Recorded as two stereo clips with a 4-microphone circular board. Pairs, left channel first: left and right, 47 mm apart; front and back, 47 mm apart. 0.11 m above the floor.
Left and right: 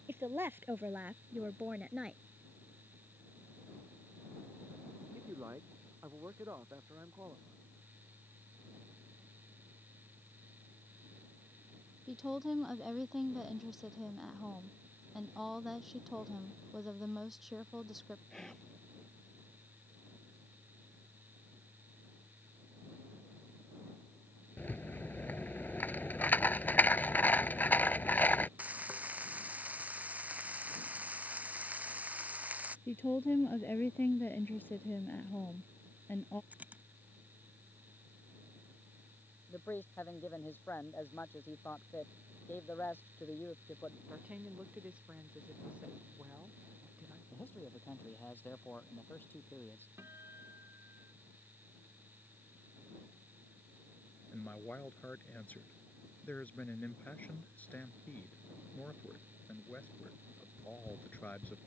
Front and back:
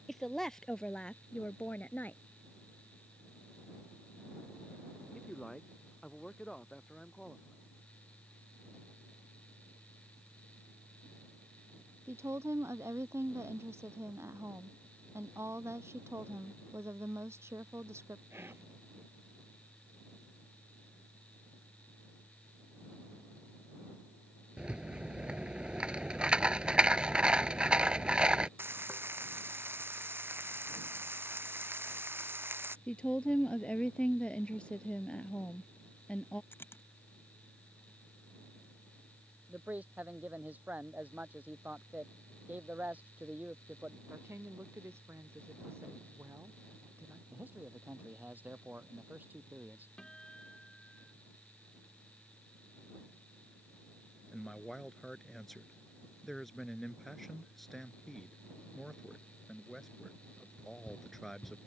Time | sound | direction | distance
0.1 | a woman speaking | 85° right | ?
5.1 | a man speaking | 75° right | ?
12.1 | a woman speaking | 175° right | ?
18.3 | whispering | 165° left | ?
24.6 | a rattle | 120° left | ?
28.6 | frying | 145° right | ?
32.9 | a woman speaking | 60° left | ?
36.5 | a dropped coin | 30° right | ?
39.5 | a man speaking | 130° left | ?
44.1 | a woman speaking | 150° right | ?
47.3 | a man speaking | 135° left | ?
50.0 | a guitar | 75° right | ?
54.3 | a man speaking | 85° left | ?
60.6 | running footsteps | 60° right | ?